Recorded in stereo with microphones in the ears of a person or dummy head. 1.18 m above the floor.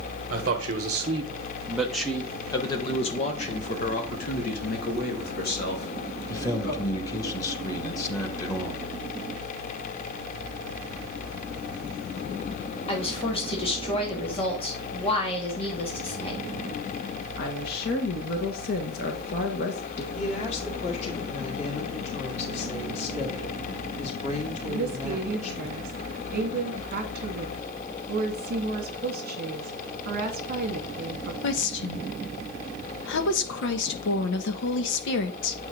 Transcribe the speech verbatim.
I thought she was asleep, but she evidently was watching for her opportunity to make away with herself. He found the communication screen and snapped it on. I was forced to destroy the results. Why, it is needless to say. I assure you little sins are far less... He had asked the question in identical terms of saying stay. His brain told him that... This gave you chance. England had to look. Lord Seymour's post-chaise, harassed by nickname. Question. How was Christ born of the Holy Spirit?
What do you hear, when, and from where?
0.3 s a man speaking: 50° right (ahead or behind), 1.2 m; by 6.8 s 60° left (ahead or behind), 3 m
6.3 s a man speaking: 20° left (ahead or behind), 2.0 m
12.9 s a woman speaking: 30° left (ahead or behind), 1.9 m
17.4 s a woman speaking: 50° left (ahead or behind), 1.5 m
20.1 s a woman speaking: 35° left (ahead or behind), 2 m
24.7 s a woman speaking: 50° right (ahead or behind), 1.9 m
31.4 s a woman speaking: 65° left (ahead or behind), 1.3 m